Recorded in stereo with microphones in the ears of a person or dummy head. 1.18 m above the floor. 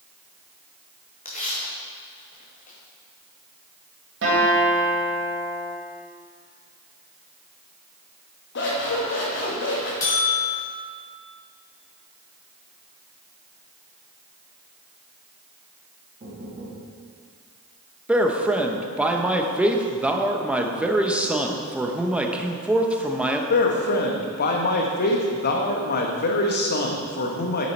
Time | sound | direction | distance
1.2 | tearing paper | 40° left (ahead or behind) | 2 m
4.2 | a guitar | 65° right (ahead or behind) | 3 m
8.6 | scissors | 60° left (ahead or behind) | 2 m
10.0 | a buzzer | 20° left (ahead or behind) | 3 m
16.2 | knocking | 35° right (ahead or behind) | 1.9 m
18.1 | a man speaking | 5° right (ahead or behind) | 0.8 m
23.5 | a man speaking | 50° left (ahead or behind) | 1.1 m